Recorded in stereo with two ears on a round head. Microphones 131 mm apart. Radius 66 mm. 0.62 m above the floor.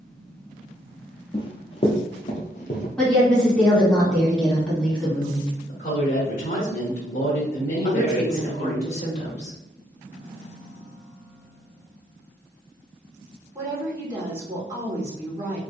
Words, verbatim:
But yet Missus Dale does not dare to get up and leave the room. A colored advertisement lauded the many other treatment according to symptoms. Whatever he does will always be right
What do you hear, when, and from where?
1.3 s running footsteps: 30° left (ahead or behind), 0.7 m; by 2.9 s 60° left (ahead or behind), 1.3 m
3.0 s a woman speaking: 5° left (ahead or behind), 1.5 m
5.7 s a woman speaking: 60° left (ahead or behind), 1.4 m
7.8 s a woman speaking: 50° left (ahead or behind), 2.0 m
13.6 s a woman speaking: 25° right (ahead or behind), 1.9 m